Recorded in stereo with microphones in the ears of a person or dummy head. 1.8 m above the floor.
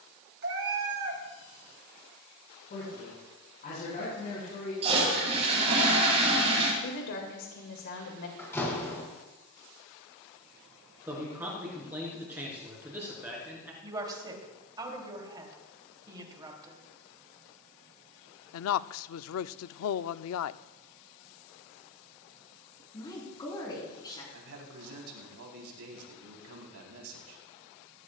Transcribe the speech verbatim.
Through the darkness came the sound of many... So he promptly complained to the Chancellor to this effect, and... You are sick, out of your head, he interrupted. An ox was roasted whole on the eye. My glory, Shut. I've had a presentiment all these days that you'll come with that message.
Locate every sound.
0.4 s a cat meowing: 40° right (ahead or behind), 1.3 m
2.7 s a man speaking: 45° left (ahead or behind), 5.5 m
4.8 s a toilet flushing: 30° right (ahead or behind), 8.5 m
6.8 s a woman speaking: 65° left (ahead or behind), 2 m
8.4 s a door slam: 15° left (ahead or behind), 7 m
11.1 s a man speaking: 15° right (ahead or behind), 4 m
13.8 s a woman speaking: 20° right (ahead or behind), 3 m
18.5 s a man speaking: 80° left, 0.5 m
22.9 s a woman speaking: 20° left (ahead or behind), 4 m
24.3 s a man speaking: 75° right (ahead or behind), 4 m